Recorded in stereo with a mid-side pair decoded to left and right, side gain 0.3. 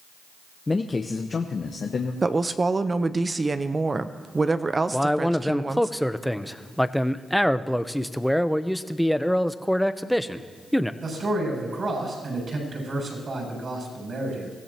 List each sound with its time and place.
0.7 s a man speaking: 25° left, 1.0 m; by 2.1 s 70° left, 1.7 m
2.2 s a woman speaking: 40° right, 0.9 m
4.9 s a man speaking: straight ahead, 0.9 m
11.0 s a man speaking: 55° right, 8 m